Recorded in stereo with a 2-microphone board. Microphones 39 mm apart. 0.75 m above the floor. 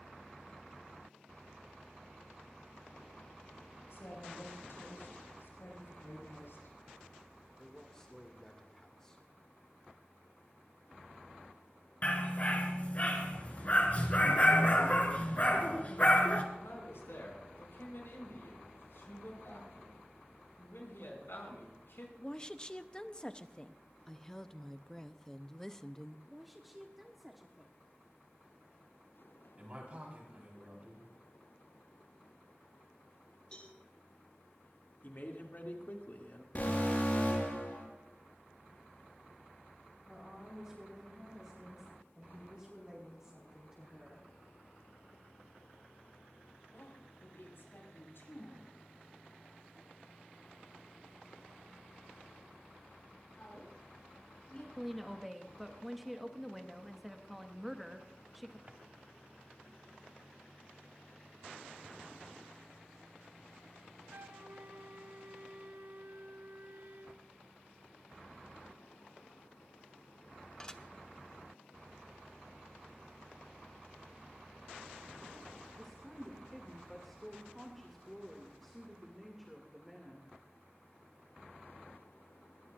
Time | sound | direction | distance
3.9 | a woman speaking | 80° left | 5.5 m
7.6 | a man speaking | 15° left (ahead or behind) | 2 m
12.0 | a dog barking | 35° left (ahead or behind) | 2.5 m
16.6 | a man speaking | 85° left | 6 m
22.2 | a woman speaking | 25° left (ahead or behind) | 0.7 m
24.1 | a woman speaking | 15° left (ahead or behind) | 0.6 m
26.2 | a woman speaking | centre (ahead or behind) | 1.2 m
29.6 | a man speaking | 35° right (ahead or behind) | 4.5 m
33.5 | a cowbell | 25° left (ahead or behind) | 8.5 m
35.0 | a man speaking | 55° left (ahead or behind) | 2 m
36.5 | an alarm | 45° left (ahead or behind) | 7 m
40.1 | a woman speaking | 15° right (ahead or behind) | 5 m
46.7 | a woman speaking | 70° left (ahead or behind) | 5.5 m
53.4 | a woman speaking | 25° left (ahead or behind) | 10 m
54.8 | a woman speaking | centre (ahead or behind) | 1.2 m
58.7 | a drawer | 30° right (ahead or behind) | 2.0 m
64.1 | a flute | 65° right (ahead or behind) | 0.7 m
70.6 | dishes clattering | 20° left (ahead or behind) | 0.7 m
75.8 | a woman speaking | 5° left (ahead or behind) | 2 m